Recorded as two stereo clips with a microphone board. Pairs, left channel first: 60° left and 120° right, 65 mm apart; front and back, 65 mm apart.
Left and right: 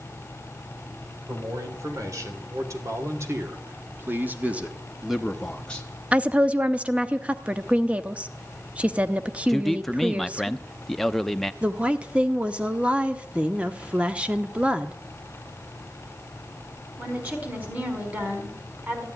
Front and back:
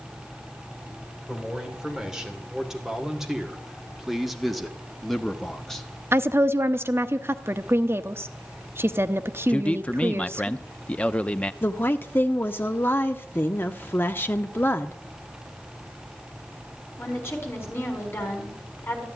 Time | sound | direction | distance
1.3 | a man speaking | 100° right | 3 m
6.1 | a woman speaking | 175° right | 0.9 m
9.5 | a man speaking | 25° right | 0.5 m
11.6 | a woman speaking | 55° right | 0.8 m
17.0 | a woman speaking | 55° right | 4.5 m